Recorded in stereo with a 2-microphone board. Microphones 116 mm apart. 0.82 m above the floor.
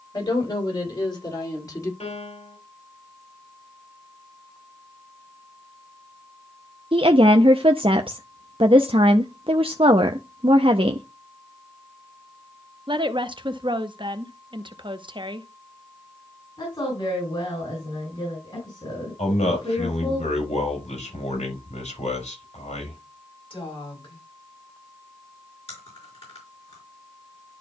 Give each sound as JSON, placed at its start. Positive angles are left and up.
{"t": 0.1, "sound": "a woman speaking", "side_deg": 40, "distance_m": 4.0}
{"t": 2.0, "sound": "a piano", "side_deg": 65, "distance_m": 2.0}
{"t": 6.9, "sound": "a woman speaking", "side_deg": -55, "distance_m": 0.6}
{"t": 12.9, "sound": "a woman speaking", "side_deg": -45, "distance_m": 0.9}
{"t": 16.6, "sound": "a woman speaking", "side_deg": 40, "distance_m": 4.5}
{"t": 19.2, "sound": "a man speaking", "side_deg": 85, "distance_m": 4.0}
{"t": 23.5, "sound": "a woman speaking", "side_deg": 50, "distance_m": 4.5}
{"t": 25.7, "sound": "chewing", "side_deg": 60, "distance_m": 5.5}